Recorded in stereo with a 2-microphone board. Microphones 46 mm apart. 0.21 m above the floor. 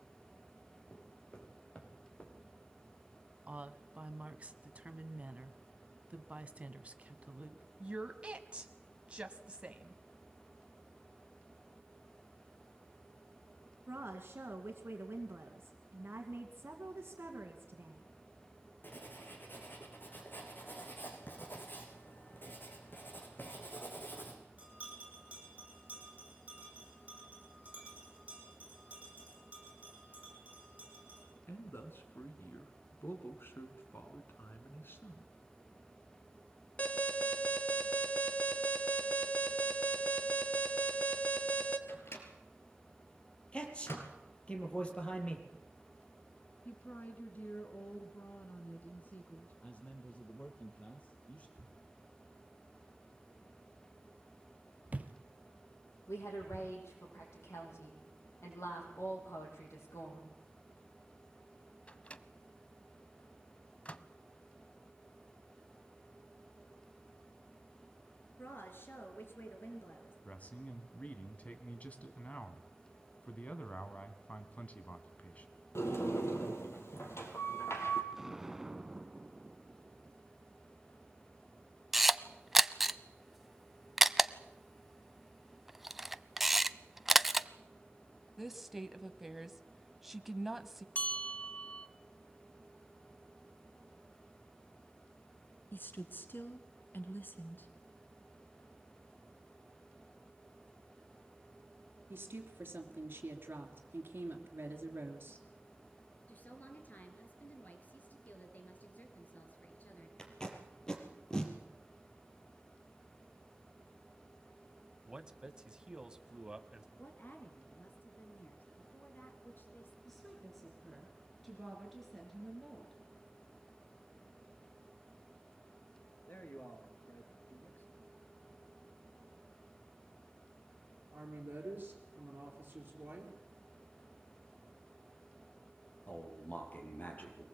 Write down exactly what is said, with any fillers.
Awed by Mark's determined manner, the bystanders kept aloof. You're it, just the same. Straws show which way the wind blows, and I've made several discoveries today. And thus, for a year, Bobo served Father Time and his son. Catch! Came a voice behind me. You pride your dear old brawn on it in secret. As members of the working class, you should. We had a rage for practicality and laughed all poetry to scorn. Straws show which way the wind blows. Dressing and reading take me just an hour. For the other hour, I find plenty of occupation. This state of affairs, she could not see. He stood still and listened. He stooped for something she had dropped and came up red as a rose. After so long a time, husband and wife ceased to feel that they must exert themselves for each other. Once Betsy's heels flew up as... What agony must have been there before that which they... The sweetness of her, to bother to send him a note. There you are, Fred Felix. Army letters from an officer's wife. Oh, mocking magic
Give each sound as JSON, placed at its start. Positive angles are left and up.
{"t": 0.9, "sound": "footsteps", "side_deg": 25, "distance_m": 7.0}
{"t": 3.5, "sound": "a woman speaking", "side_deg": -30, "distance_m": 1.2}
{"t": 7.8, "sound": "a woman speaking", "side_deg": -25, "distance_m": 1.1}
{"t": 13.9, "sound": "a woman speaking", "side_deg": -50, "distance_m": 2.0}
{"t": 18.8, "sound": "writing", "side_deg": 45, "distance_m": 4.0}
{"t": 24.6, "sound": "a bell", "side_deg": -30, "distance_m": 9.5}
{"t": 31.5, "sound": "a man speaking", "side_deg": 55, "distance_m": 3.0}
{"t": 36.8, "sound": "an alarm", "side_deg": 30, "distance_m": 1.8}
{"t": 41.9, "sound": "a microwave", "side_deg": 60, "distance_m": 4.0}
{"t": 43.5, "sound": "a man speaking", "side_deg": 25, "distance_m": 4.5}
{"t": 46.6, "sound": "a woman speaking", "side_deg": 40, "distance_m": 1.9}
{"t": 49.6, "sound": "a man speaking", "side_deg": 35, "distance_m": 2.5}
{"t": 51.6, "sound": "a thud", "side_deg": -35, "distance_m": 1.2}
{"t": 56.1, "sound": "a woman speaking", "side_deg": 80, "distance_m": 7.5}
{"t": 61.9, "sound": "a microwave", "side_deg": 30, "distance_m": 0.8}
{"t": 68.4, "sound": "a woman speaking", "side_deg": 55, "distance_m": 4.0}
{"t": 70.2, "sound": "a man speaking", "side_deg": 35, "distance_m": 1.7}
{"t": 75.8, "sound": "a sliding door", "side_deg": 75, "distance_m": 3.5}
{"t": 78.1, "sound": "an explosion", "side_deg": -10, "distance_m": 0.8}
{"t": 81.9, "sound": "a camera shutter", "side_deg": -5, "distance_m": 0.6}
{"t": 88.4, "sound": "a woman speaking", "side_deg": -5, "distance_m": 1.1}
{"t": 91.0, "sound": "a bell", "side_deg": 30, "distance_m": 1.1}
{"t": 95.7, "sound": "a woman speaking", "side_deg": 50, "distance_m": 2.0}
{"t": 102.1, "sound": "a woman speaking", "side_deg": -50, "distance_m": 3.0}
{"t": 106.3, "sound": "a woman speaking", "side_deg": 40, "distance_m": 3.5}
{"t": 110.2, "sound": "tape being pulled", "side_deg": 15, "distance_m": 3.5}
{"t": 115.1, "sound": "a man speaking", "side_deg": -20, "distance_m": 1.1}
{"t": 117.0, "sound": "a woman speaking", "side_deg": 50, "distance_m": 2.5}
{"t": 120.0, "sound": "a woman speaking", "side_deg": 5, "distance_m": 4.0}
{"t": 126.3, "sound": "a man speaking", "side_deg": 50, "distance_m": 3.5}
{"t": 131.1, "sound": "a woman speaking", "side_deg": -40, "distance_m": 4.0}
{"t": 136.1, "sound": "a man speaking", "side_deg": 35, "distance_m": 6.0}